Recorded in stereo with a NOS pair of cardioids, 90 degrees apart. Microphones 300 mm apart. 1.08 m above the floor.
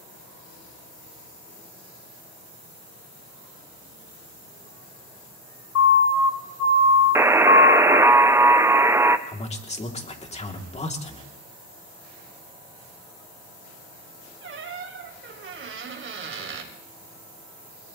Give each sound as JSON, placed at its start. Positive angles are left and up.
{"t": 5.8, "sound": "a siren", "azimuth_deg": 65, "distance_m": 5.5}
{"t": 7.2, "sound": "a buzzer", "azimuth_deg": -10, "distance_m": 0.8}
{"t": 9.3, "sound": "a man speaking", "azimuth_deg": 20, "distance_m": 2.5}
{"t": 14.4, "sound": "a squeak", "azimuth_deg": -40, "distance_m": 2.5}